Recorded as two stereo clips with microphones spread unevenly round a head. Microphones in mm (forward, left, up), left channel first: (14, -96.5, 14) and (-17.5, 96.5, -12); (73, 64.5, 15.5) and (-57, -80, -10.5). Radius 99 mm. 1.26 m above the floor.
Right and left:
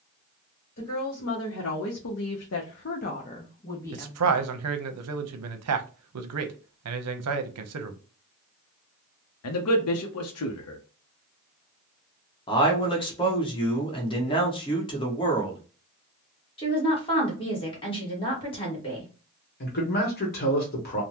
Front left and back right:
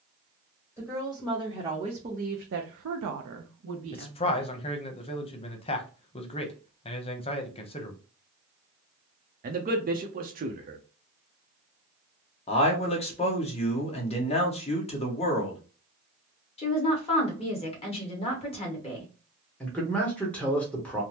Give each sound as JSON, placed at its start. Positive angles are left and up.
{"t": 0.8, "sound": "a woman speaking", "azimuth_deg": -40, "distance_m": 1.2}
{"t": 3.9, "sound": "a man speaking", "azimuth_deg": 110, "distance_m": 0.6}
{"t": 9.4, "sound": "a man speaking", "azimuth_deg": -85, "distance_m": 0.6}
{"t": 12.5, "sound": "a man speaking", "azimuth_deg": -15, "distance_m": 1.2}
{"t": 16.6, "sound": "a woman speaking", "azimuth_deg": -15, "distance_m": 1.6}
{"t": 19.6, "sound": "a man speaking", "azimuth_deg": -35, "distance_m": 1.0}